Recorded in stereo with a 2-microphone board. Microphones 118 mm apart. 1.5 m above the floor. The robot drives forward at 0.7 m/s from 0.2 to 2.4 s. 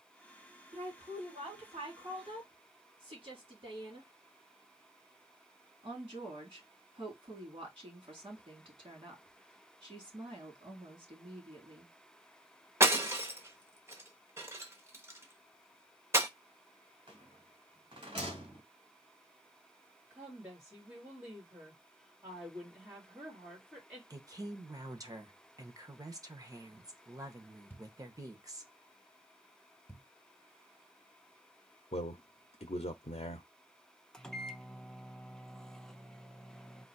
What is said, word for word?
Could I pull you out if I crawled up? Suggested Diana. On George, hopefully watching for something to turn up, she smiled almost immediately. Come, Bessie, we will leave her. I wouldn't have her heart for it. They came round her and caressed her hands lovingly with their beaks. Well, it was up in there.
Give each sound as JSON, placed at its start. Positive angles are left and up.
{"t": 0.7, "sound": "a woman speaking", "side_deg": -75, "distance_m": 2.0}
{"t": 5.8, "sound": "a woman speaking", "side_deg": -45, "distance_m": 2.5}
{"t": 12.8, "sound": "breaking glass", "side_deg": -25, "distance_m": 0.9}
{"t": 17.1, "sound": "a rattle", "side_deg": -45, "distance_m": 1.5}
{"t": 20.1, "sound": "a woman speaking", "side_deg": -20, "distance_m": 2.5}
{"t": 24.1, "sound": "a woman speaking", "side_deg": -30, "distance_m": 0.9}
{"t": 27.7, "sound": "a thud", "side_deg": 20, "distance_m": 0.9}
{"t": 31.9, "sound": "a man speaking", "side_deg": 80, "distance_m": 0.5}
{"t": 34.1, "sound": "a microwave", "side_deg": 5, "distance_m": 0.5}